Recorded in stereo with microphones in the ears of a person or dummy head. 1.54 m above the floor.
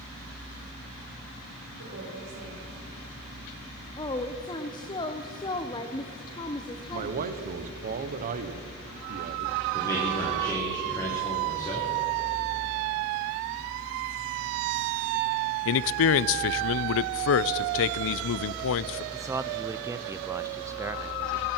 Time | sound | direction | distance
1.8 | a woman speaking | 75° right (ahead or behind) | 5.5 m
4.0 | a woman speaking | 25° left (ahead or behind) | 0.8 m
6.9 | a man speaking | 45° right (ahead or behind) | 1.1 m
9.7 | a man speaking | 15° left (ahead or behind) | 3.5 m
15.7 | a man speaking | 70° left (ahead or behind) | 0.5 m
19.1 | a man speaking | 20° right (ahead or behind) | 0.6 m